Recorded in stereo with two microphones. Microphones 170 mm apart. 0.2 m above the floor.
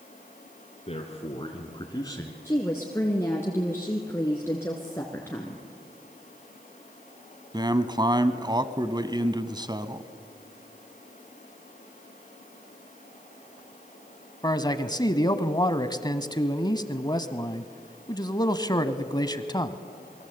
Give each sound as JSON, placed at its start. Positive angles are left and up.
{"t": 0.9, "sound": "a man speaking", "side_deg": 35, "distance_m": 3.0}
{"t": 2.5, "sound": "a woman speaking", "side_deg": 15, "distance_m": 2.5}
{"t": 7.5, "sound": "a man speaking", "side_deg": -25, "distance_m": 1.2}
{"t": 14.4, "sound": "a man speaking", "side_deg": 25, "distance_m": 1.2}